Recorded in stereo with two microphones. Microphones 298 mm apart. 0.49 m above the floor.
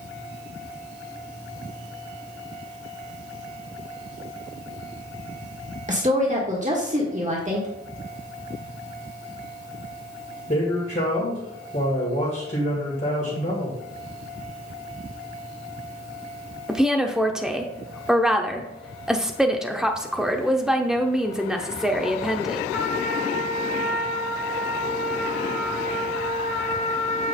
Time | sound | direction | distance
5.9 | a woman speaking | 25° right (ahead or behind) | 1.4 m
10.5 | a man speaking | 30° left (ahead or behind) | 2.5 m
16.7 | a woman speaking | centre (ahead or behind) | 0.8 m
22.7 | a trumpet | 10° right (ahead or behind) | 3.5 m